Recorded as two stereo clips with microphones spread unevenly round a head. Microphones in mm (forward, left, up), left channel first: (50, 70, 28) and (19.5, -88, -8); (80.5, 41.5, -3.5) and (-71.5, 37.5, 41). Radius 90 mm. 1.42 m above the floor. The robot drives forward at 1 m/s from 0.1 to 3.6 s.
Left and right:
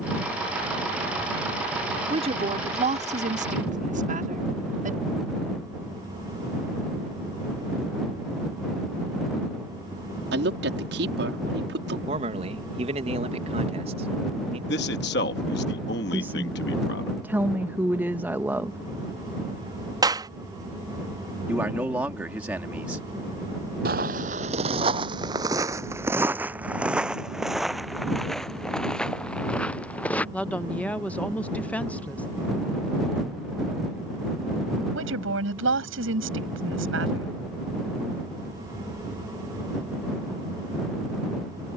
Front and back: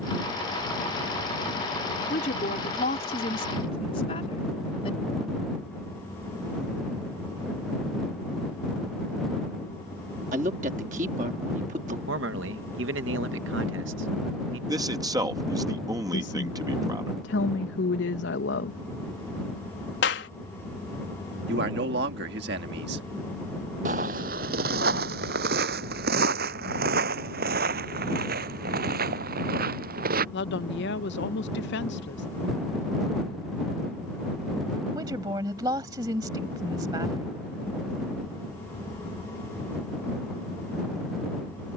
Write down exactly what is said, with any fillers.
Bridge aboard, but lost his instinct for the spatter. I looked at the keeper. He put them formerly, even in the Olympic contests. This itself is the only thing to be proud of. Tell me who it is I love. You are no longer his enemies. Laudonnière was almost defenseless. Winterbourne had lost his instinct in this matter.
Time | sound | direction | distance
2.1 | a woman speaking | 45° right | ?
10.3 | a woman speaking | 125° right | ?
12.1 | a man speaking | 160° right | ?
14.7 | a man speaking | 115° left | ?
16.1 | a woman speaking | 20° right | ?
20.0 | a clap | 30° right | ?
21.5 | a man speaking | 175° left | ?
23.9 | footsteps | 145° right | ?
30.3 | a woman speaking | straight ahead | ?
34.9 | a woman speaking | 110° right | ?